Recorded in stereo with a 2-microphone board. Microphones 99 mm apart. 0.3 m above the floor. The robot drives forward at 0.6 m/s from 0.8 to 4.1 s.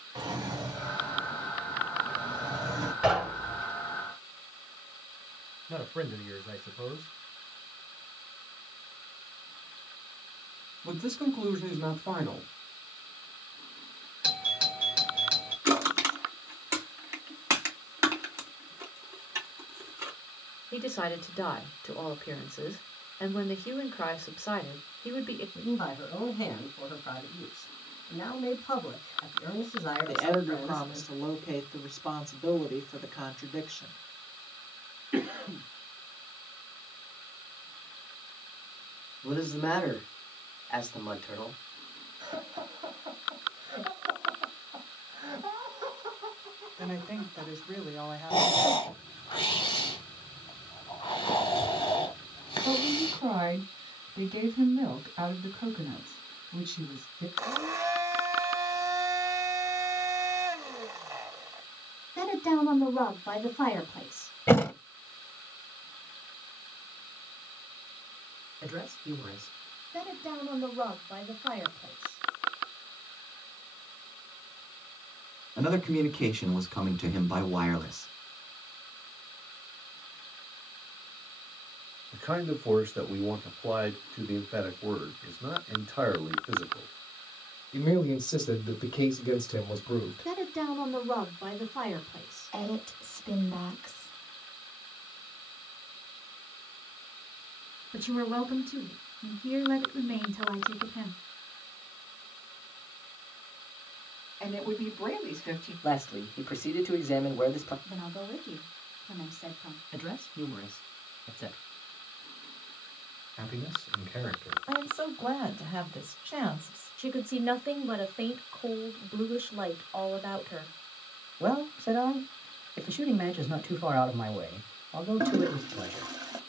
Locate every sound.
0.1 s a drawer: 45° right (ahead or behind), 1.0 m; by 2.9 s 40° right (ahead or behind), 1.1 m
3.0 s knocking: 10° right (ahead or behind), 2.5 m; by 3.6 s 5° right (ahead or behind), 2.5 m
5.7 s a man speaking: 10° right (ahead or behind), 1.1 m
10.8 s a man speaking: 10° right (ahead or behind), 2 m
14.2 s a doorbell: 15° right (ahead or behind), 2 m
15.7 s crushing: 30° right (ahead or behind), 2.5 m
20.7 s a woman speaking: 25° left (ahead or behind), 1.0 m
25.6 s a man speaking: 40° left (ahead or behind), 1.8 m
30.1 s a woman speaking: centre (ahead or behind), 2 m
35.1 s a cough: 20° right (ahead or behind), 2 m
39.2 s a man speaking: 10° left (ahead or behind), 2.5 m
42.2 s laughter: 50° right (ahead or behind), 1.9 m
46.8 s a woman speaking: 10° right (ahead or behind), 1.3 m
48.3 s breathing: 60° left (ahead or behind), 1.2 m
52.6 s a woman speaking: 55° right (ahead or behind), 1.9 m
57.4 s a blender: 35° right (ahead or behind), 0.6 m
62.2 s a woman speaking: 25° left (ahead or behind), 2 m
64.5 s a thud: 25° left (ahead or behind), 0.6 m
68.6 s a woman speaking: 30° right (ahead or behind), 3.5 m
69.9 s a woman speaking: 15° right (ahead or behind), 1.3 m
75.6 s a man speaking: 5° right (ahead or behind), 3 m
82.1 s a man speaking: 25° right (ahead or behind), 1.3 m
87.7 s a man speaking: 45° left (ahead or behind), 1.2 m
90.2 s a woman speaking: centre (ahead or behind), 3 m
92.5 s a woman speaking: 5° left (ahead or behind), 3 m
97.9 s a woman speaking: 25° right (ahead or behind), 3.5 m
104.4 s a woman speaking: 15° left (ahead or behind), 2.5 m
105.8 s a man speaking: 30° left (ahead or behind), 1.2 m
107.8 s a woman speaking: 5° right (ahead or behind), 2 m
109.9 s a woman speaking: 15° left (ahead or behind), 1.0 m
113.4 s a man speaking: centre (ahead or behind), 1.3 m
114.7 s a woman speaking: 20° right (ahead or behind), 1.2 m
117.0 s a woman speaking: 20° right (ahead or behind), 0.9 m
121.4 s a man speaking: 20° right (ahead or behind), 1.0 m
125.2 s a toilet flushing: 45° right (ahead or behind), 0.7 m